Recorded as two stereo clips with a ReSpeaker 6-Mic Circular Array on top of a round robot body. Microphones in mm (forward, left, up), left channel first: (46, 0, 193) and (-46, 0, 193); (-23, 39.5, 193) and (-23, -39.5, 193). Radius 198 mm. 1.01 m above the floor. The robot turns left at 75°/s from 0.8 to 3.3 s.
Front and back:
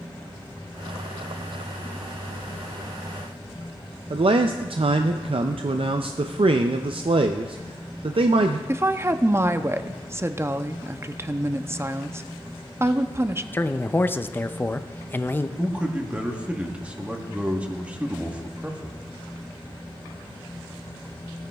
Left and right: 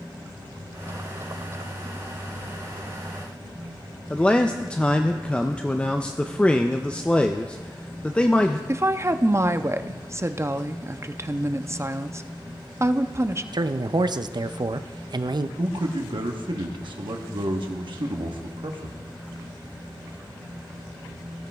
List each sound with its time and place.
4.1 s a man speaking: 165° left, 0.5 m
8.7 s a woman speaking: 130° right, 0.7 m
13.5 s a man speaking: 65° right, 0.5 m
15.6 s a man speaking: 105° right, 1.2 m